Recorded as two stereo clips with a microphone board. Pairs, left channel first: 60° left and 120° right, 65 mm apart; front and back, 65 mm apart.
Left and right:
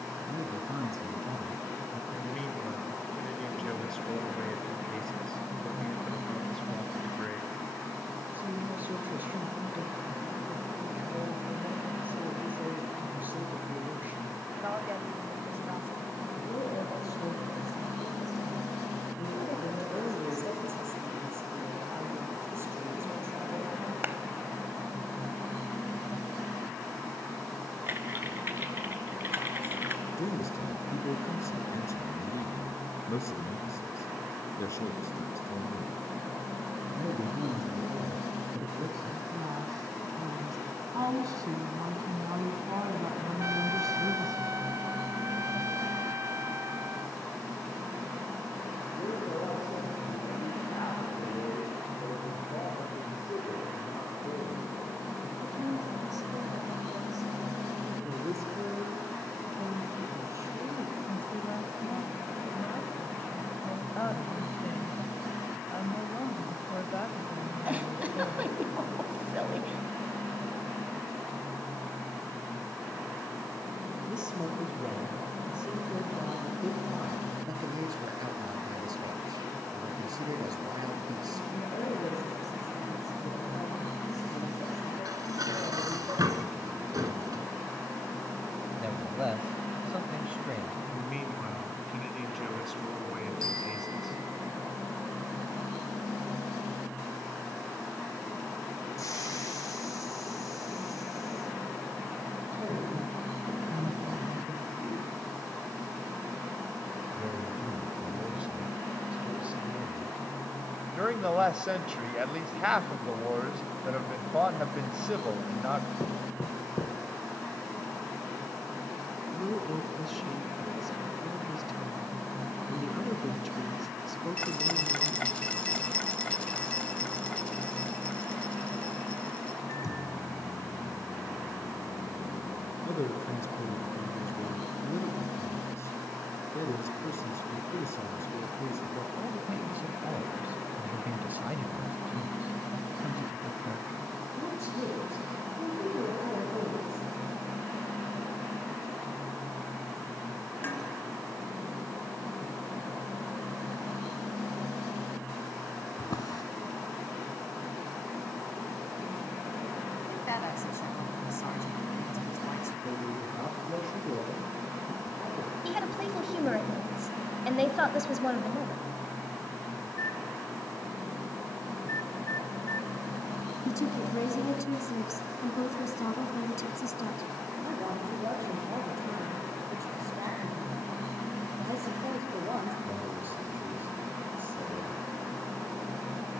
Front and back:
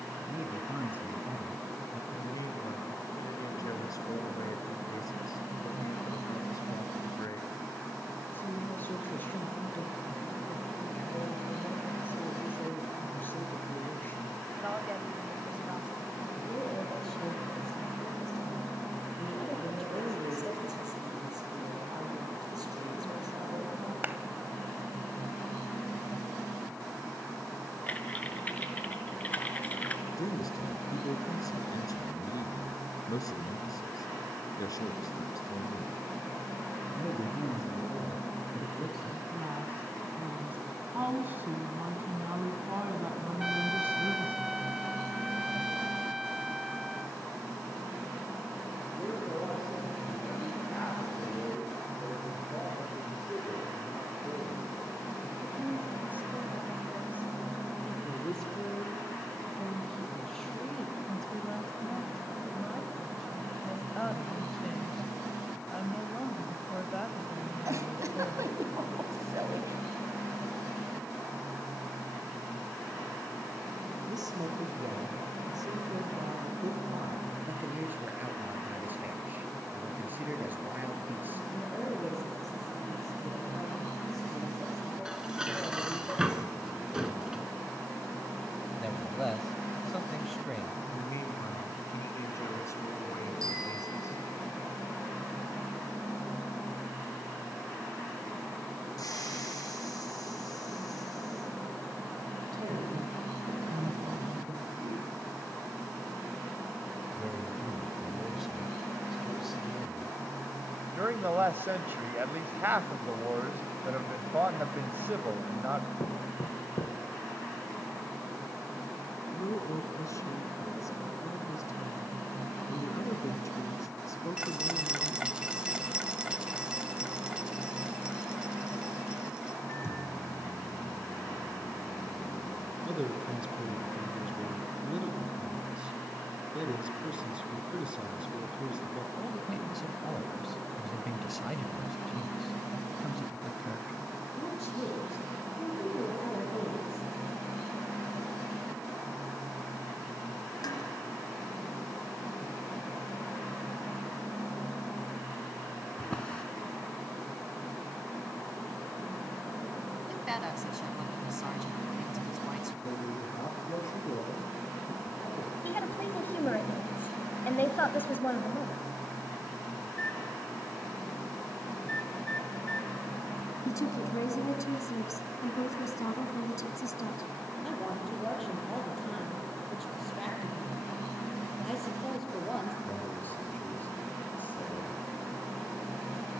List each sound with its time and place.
0.2 s a man speaking: 135° right, 3.5 m; by 2.0 s 85° right, 2 m
2.1 s a man speaking: 20° right, 3.5 m
8.3 s a woman speaking: 60° right, 4.5 m
14.6 s a woman speaking: 125° right, 1.1 m
16.4 s a woman speaking: 80° left, 9 m
19.7 s a woman speaking: 175° right, 8.5 m
24.0 s a clap: 145° right, 1.3 m
27.9 s typing on a keyboard: 65° right, 2.5 m
30.2 s a man speaking: 20° left, 3 m
36.9 s a man speaking: 85° right, 5.5 m
39.3 s a woman speaking: 125° right, 2.5 m
43.4 s a trumpet: 100° right, 0.5 m
49.0 s a man speaking: 95° left, 5 m
55.4 s a woman speaking: 120° right, 4.5 m
57.8 s a woman speaking: 80° right, 7.5 m
61.1 s a woman speaking: 75° left, 1.4 m
67.7 s a giggle: straight behind, 2.5 m
74.1 s a man speaking: 160° left, 6.5 m
77.5 s a man speaking: 120° right, 4 m
81.5 s a woman speaking: 90° left, 5.5 m
85.0 s dishes clattering: 100° right, 2.5 m
88.8 s a man speaking: 85° right, 1.0 m
90.9 s a man speaking: 35° right, 3 m
93.4 s a bicycle bell: 150° right, 6 m
99.0 s a hiss: 25° left, 9 m
102.5 s a woman speaking: straight behind, 9.5 m
107.1 s a man speaking: 105° right, 1.5 m
111.0 s a man speaking: 175° left, 1.0 m
116.0 s knocking: straight ahead, 2.5 m
119.3 s a woman speaking: 35° right, 2.5 m
124.4 s keys jangling: 115° left, 0.7 m
129.7 s a microwave: 40° left, 2 m
132.8 s a man speaking: 105° left, 3 m
139.2 s a man speaking: 95° right, 1.6 m
144.3 s a woman speaking: 85° right, 9.5 m
150.6 s dishes clattering: straight ahead, 4 m
156.0 s a drawer: 75° left, 1.1 m
160.1 s a woman speaking: 100° left, 2 m
162.8 s a man speaking: 50° right, 5 m
165.6 s a woman speaking: 40° right, 1.8 m
169.9 s a microwave: 70° left, 1.7 m
173.7 s a woman speaking: 25° left, 3 m
177.6 s a woman speaking: 90° right, 7 m
182.8 s a man speaking: 60° right, 6 m